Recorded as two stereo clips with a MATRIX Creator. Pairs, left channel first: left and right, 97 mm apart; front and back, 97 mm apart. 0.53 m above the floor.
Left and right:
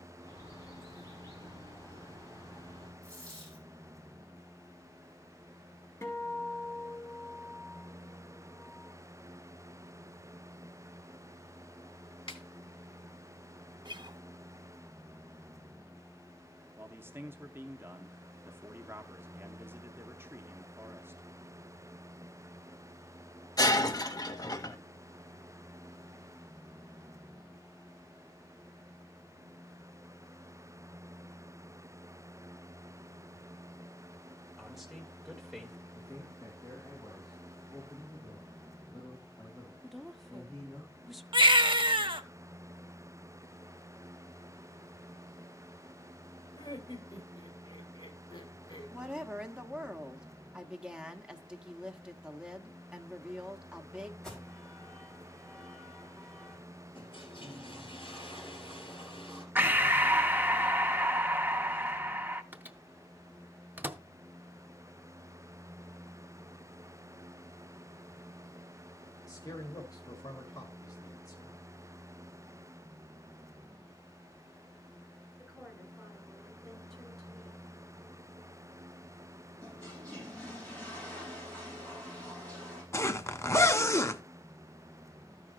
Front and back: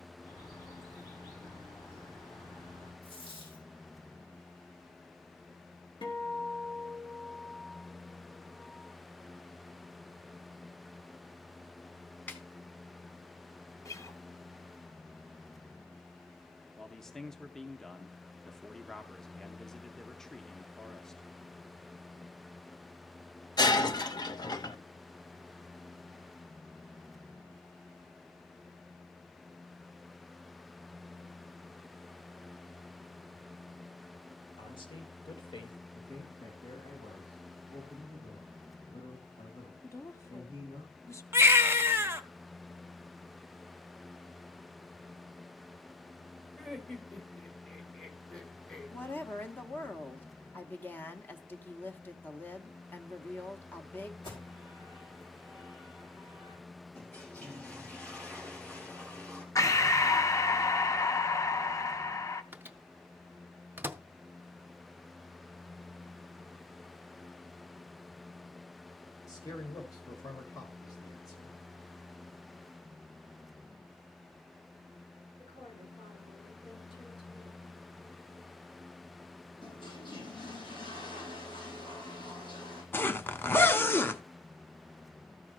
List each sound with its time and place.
0.2 s a bird: 35° left, 4.5 m
3.0 s a dropped coin: 10° left, 9 m
6.0 s a guitar: 30° left, 2 m
12.3 s a snare drum: 70° left, 1.4 m
13.8 s a guitar: 55° right, 0.7 m
16.8 s a man speaking: 75° right, 0.7 m
23.6 s breaking glass: 40° left, 0.8 m
34.6 s a man speaking: 5° right, 1.7 m
35.9 s a man speaking: 10° left, 3 m
39.8 s a woman speaking: 5° right, 0.7 m
41.3 s a baby crying: 115° right, 0.7 m
46.6 s laughter: 80° left, 2.0 m
48.9 s a woman speaking: 25° right, 0.9 m
54.2 s an alarm: 5° left, 4.5 m
57.0 s a toilet flushing: 75° left, 2.5 m
59.5 s breathing: 30° right, 0.6 m
62.5 s a microwave: 140° right, 0.5 m
69.3 s a man speaking: 50° left, 1.7 m
75.4 s a woman speaking: straight ahead, 6.5 m
79.6 s a toilet flushing: 10° left, 7.5 m
82.9 s a zipper: 50° left, 0.6 m